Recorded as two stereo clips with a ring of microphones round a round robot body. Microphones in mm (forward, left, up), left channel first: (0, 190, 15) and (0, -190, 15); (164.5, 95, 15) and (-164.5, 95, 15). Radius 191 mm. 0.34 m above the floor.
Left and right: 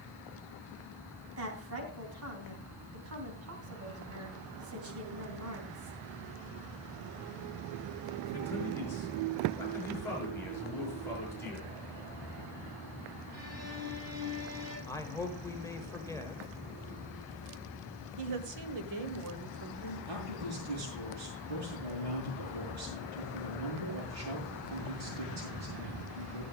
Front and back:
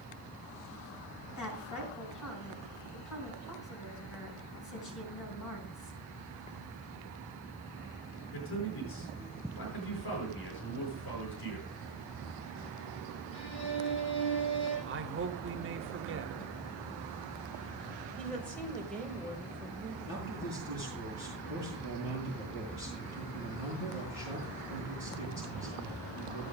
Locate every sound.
1.4 s a woman speaking: 40° right, 3 m
8.3 s a man speaking: 5° left, 6 m
13.3 s a violin: 25° right, 9.5 m
14.9 s a man speaking: 170° left, 1.2 m
18.2 s a woman speaking: 85° right, 1.5 m
20.1 s a man speaking: 60° right, 7 m